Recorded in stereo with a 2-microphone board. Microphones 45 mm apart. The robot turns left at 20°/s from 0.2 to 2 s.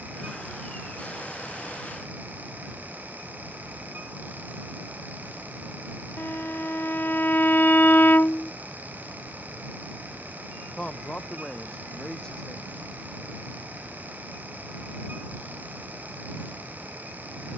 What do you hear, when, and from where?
6.2 s a violin: 45° left (ahead or behind)
10.8 s a man speaking: 20° left (ahead or behind)